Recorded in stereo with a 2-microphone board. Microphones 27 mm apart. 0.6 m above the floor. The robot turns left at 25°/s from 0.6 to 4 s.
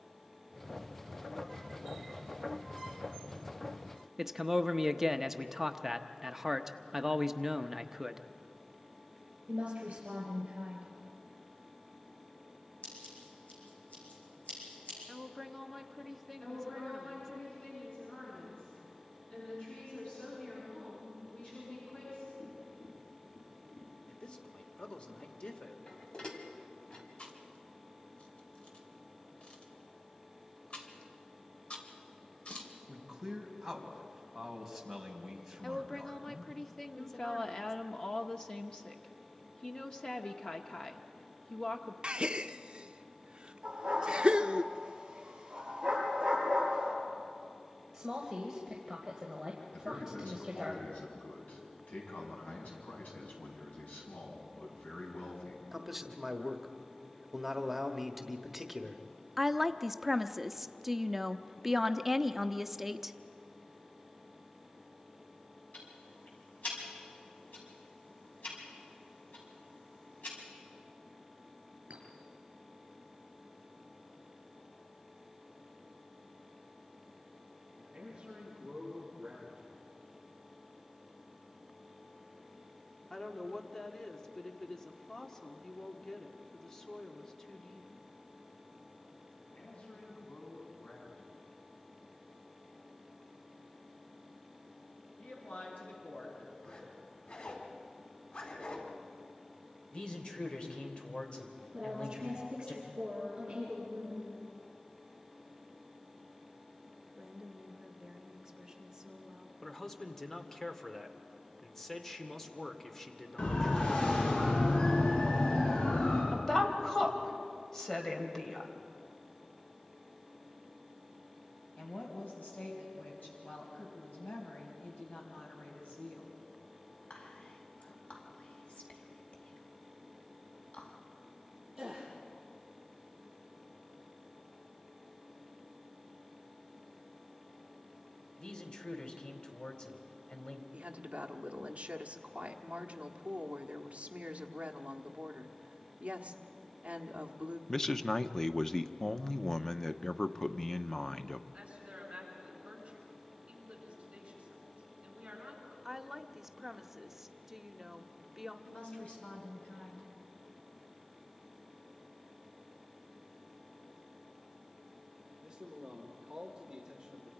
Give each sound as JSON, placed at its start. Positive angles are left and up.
{"t": 4.2, "sound": "a man speaking", "side_deg": -10, "distance_m": 0.7}
{"t": 9.5, "sound": "a woman speaking", "side_deg": -60, "distance_m": 3.0}
{"t": 12.8, "sound": "scissors", "side_deg": 50, "distance_m": 7.0}
{"t": 15.1, "sound": "a woman speaking", "side_deg": 5, "distance_m": 1.2}
{"t": 16.4, "sound": "a woman speaking", "side_deg": 40, "distance_m": 7.5}
{"t": 22.4, "sound": "tapping", "side_deg": 70, "distance_m": 8.0}
{"t": 24.1, "sound": "a man speaking", "side_deg": 45, "distance_m": 1.9}
{"t": 25.9, "sound": "dishes clattering", "side_deg": 35, "distance_m": 2.5}
{"t": 27.2, "sound": "chewing", "side_deg": 40, "distance_m": 2.0}
{"t": 32.9, "sound": "a man speaking", "side_deg": -5, "distance_m": 3.5}
{"t": 35.6, "sound": "a woman speaking", "side_deg": 15, "distance_m": 0.9}
{"t": 37.0, "sound": "a woman speaking", "side_deg": 35, "distance_m": 0.9}
{"t": 42.0, "sound": "a gasp", "side_deg": -35, "distance_m": 0.7}
{"t": 43.6, "sound": "a dog barking", "side_deg": -20, "distance_m": 6.0}
{"t": 47.9, "sound": "a woman speaking", "side_deg": -15, "distance_m": 2.0}
{"t": 49.7, "sound": "a man speaking", "side_deg": 75, "distance_m": 5.5}
{"t": 55.7, "sound": "a man speaking", "side_deg": -5, "distance_m": 1.4}
{"t": 59.4, "sound": "a woman speaking", "side_deg": -5, "distance_m": 0.7}
{"t": 65.7, "sound": "ticking", "side_deg": 75, "distance_m": 5.5}
{"t": 71.9, "sound": "a clink", "side_deg": -55, "distance_m": 5.5}
{"t": 77.7, "sound": "a man speaking", "side_deg": -20, "distance_m": 7.0}
{"t": 83.1, "sound": "a woman speaking", "side_deg": 20, "distance_m": 1.5}
{"t": 89.4, "sound": "a man speaking", "side_deg": 60, "distance_m": 4.5}
{"t": 95.2, "sound": "a man speaking", "side_deg": 75, "distance_m": 6.5}
{"t": 96.6, "sound": "a zipper", "side_deg": 55, "distance_m": 4.0}
{"t": 99.9, "sound": "a man speaking", "side_deg": 35, "distance_m": 3.0}
{"t": 101.7, "sound": "a woman speaking", "side_deg": -25, "distance_m": 7.5}
{"t": 107.2, "sound": "a woman speaking", "side_deg": -20, "distance_m": 2.0}
{"t": 109.6, "sound": "a man speaking", "side_deg": 15, "distance_m": 1.7}
{"t": 113.4, "sound": "a siren", "side_deg": 85, "distance_m": 9.0}
{"t": 116.3, "sound": "a woman speaking", "side_deg": 15, "distance_m": 3.0}
{"t": 121.8, "sound": "a woman speaking", "side_deg": 80, "distance_m": 3.0}
{"t": 127.1, "sound": "whispering", "side_deg": 65, "distance_m": 4.0}
{"t": 131.8, "sound": "a gasp", "side_deg": -10, "distance_m": 6.5}
{"t": 138.4, "sound": "a man speaking", "side_deg": 40, "distance_m": 2.5}
{"t": 140.7, "sound": "a woman speaking", "side_deg": -50, "distance_m": 1.3}
{"t": 147.7, "sound": "a man speaking", "side_deg": 20, "distance_m": 0.6}
{"t": 151.5, "sound": "a woman speaking", "side_deg": -40, "distance_m": 8.0}
{"t": 155.8, "sound": "a woman speaking", "side_deg": -10, "distance_m": 1.0}
{"t": 158.7, "sound": "a woman speaking", "side_deg": 45, "distance_m": 5.5}
{"t": 165.4, "sound": "a man speaking", "side_deg": -30, "distance_m": 1.5}